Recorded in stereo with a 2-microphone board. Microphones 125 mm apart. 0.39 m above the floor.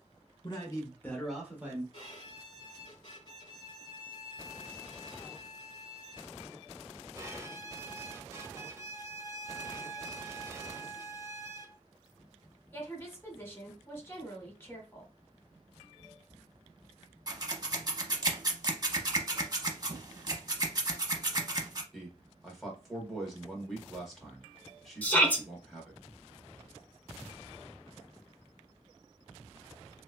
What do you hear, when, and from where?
0.4 s a man speaking: 40° left (ahead or behind), 1.2 m; by 1.8 s 25° right (ahead or behind), 1.1 m
1.9 s a violin: 40° left (ahead or behind), 1.1 m
7.2 s a violin: 20° right (ahead or behind), 0.5 m
12.7 s a woman speaking: 20° left (ahead or behind), 1.5 m
17.3 s scissors: 35° right (ahead or behind), 0.6 m
21.9 s a man speaking: centre (ahead or behind), 1.2 m
25.0 s a shout: 15° left (ahead or behind), 0.9 m